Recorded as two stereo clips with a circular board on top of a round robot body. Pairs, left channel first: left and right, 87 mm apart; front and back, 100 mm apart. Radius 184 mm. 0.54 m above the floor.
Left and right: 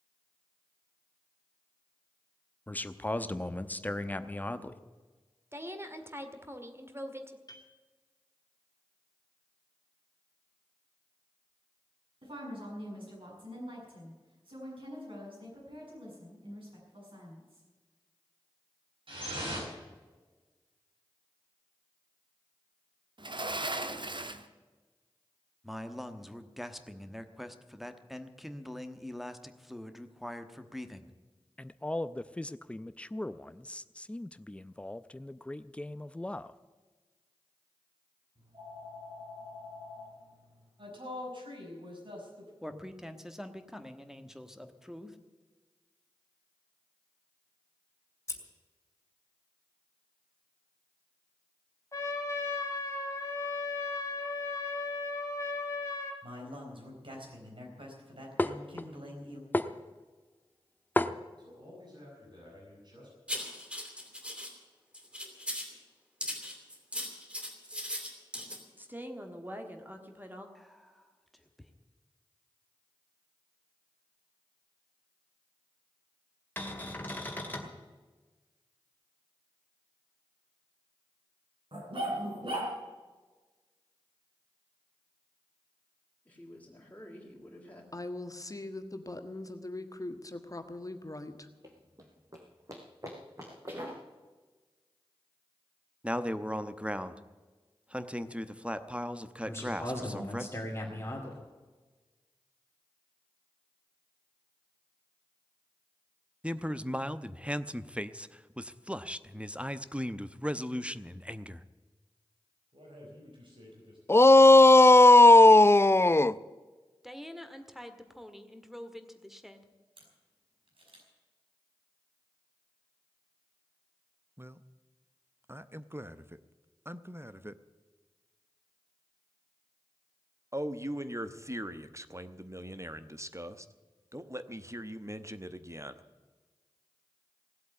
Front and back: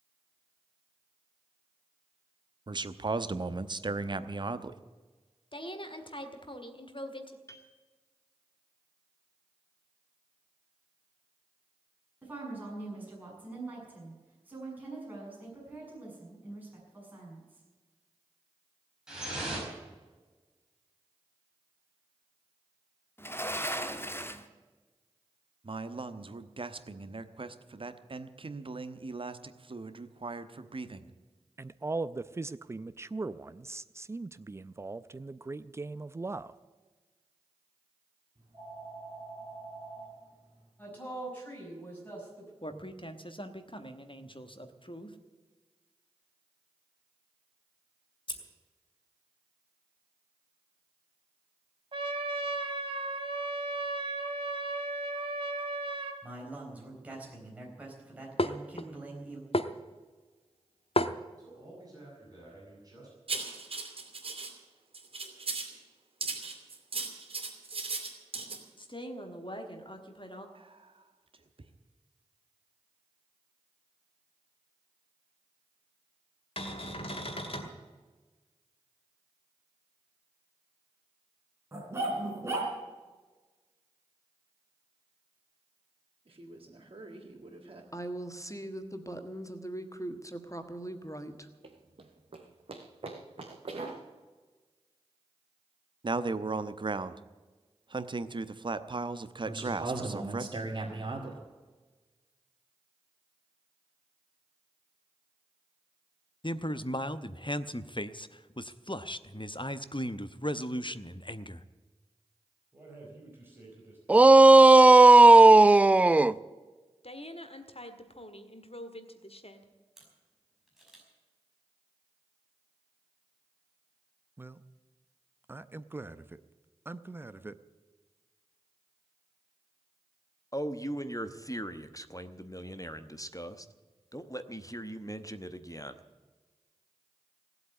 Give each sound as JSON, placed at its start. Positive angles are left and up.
{"t": 2.7, "sound": "a man speaking", "azimuth_deg": 155, "distance_m": 1.1}
{"t": 5.5, "sound": "a woman speaking", "azimuth_deg": -30, "distance_m": 2.0}
{"t": 7.5, "sound": "a piano", "azimuth_deg": 55, "distance_m": 2.5}
{"t": 12.2, "sound": "a woman speaking", "azimuth_deg": -105, "distance_m": 7.0}
{"t": 19.1, "sound": "dripping", "azimuth_deg": -95, "distance_m": 6.0}
{"t": 23.2, "sound": "a sliding door", "azimuth_deg": -65, "distance_m": 1.1}
{"t": 25.6, "sound": "a man speaking", "azimuth_deg": 180, "distance_m": 1.3}
{"t": 31.6, "sound": "a man speaking", "azimuth_deg": 150, "distance_m": 0.7}
{"t": 38.4, "sound": "a phone ringing", "azimuth_deg": -120, "distance_m": 9.5}
{"t": 40.8, "sound": "a woman speaking", "azimuth_deg": -75, "distance_m": 6.5}
{"t": 42.6, "sound": "a man speaking", "azimuth_deg": -5, "distance_m": 1.6}
{"t": 48.3, "sound": "scissors", "azimuth_deg": 30, "distance_m": 2.5}
{"t": 51.9, "sound": "a trumpet", "azimuth_deg": 145, "distance_m": 1.6}
{"t": 56.2, "sound": "a man speaking", "azimuth_deg": -105, "distance_m": 4.5}
{"t": 58.4, "sound": "dishes clattering", "azimuth_deg": 20, "distance_m": 0.8}
{"t": 61.4, "sound": "a man speaking", "azimuth_deg": -125, "distance_m": 7.0}
{"t": 63.3, "sound": "writing", "azimuth_deg": -165, "distance_m": 3.5}
{"t": 68.8, "sound": "a woman speaking", "azimuth_deg": -25, "distance_m": 1.9}
{"t": 70.5, "sound": "whispering", "azimuth_deg": 180, "distance_m": 1.4}
{"t": 76.6, "sound": "a cupboard door", "azimuth_deg": 20, "distance_m": 2.5}
{"t": 81.7, "sound": "a dog barking", "azimuth_deg": -115, "distance_m": 4.0}
{"t": 86.2, "sound": "a woman speaking", "azimuth_deg": 160, "distance_m": 3.0}
{"t": 87.9, "sound": "a woman speaking", "azimuth_deg": 50, "distance_m": 1.7}
{"t": 91.6, "sound": "running footsteps", "azimuth_deg": -145, "distance_m": 0.8}
{"t": 96.0, "sound": "a man speaking", "azimuth_deg": -165, "distance_m": 1.0}
{"t": 99.5, "sound": "a man speaking", "azimuth_deg": 145, "distance_m": 3.0}
{"t": 106.4, "sound": "a man speaking", "azimuth_deg": -15, "distance_m": 0.8}
{"t": 112.7, "sound": "a man speaking", "azimuth_deg": -110, "distance_m": 4.5}
{"t": 114.1, "sound": "a shout", "azimuth_deg": 115, "distance_m": 0.7}
{"t": 117.0, "sound": "a woman speaking", "azimuth_deg": -5, "distance_m": 1.8}
{"t": 120.0, "sound": "a camera shutter", "azimuth_deg": -95, "distance_m": 5.5}
{"t": 124.4, "sound": "a man speaking", "azimuth_deg": -130, "distance_m": 0.9}
{"t": 130.5, "sound": "a man speaking", "azimuth_deg": -45, "distance_m": 1.2}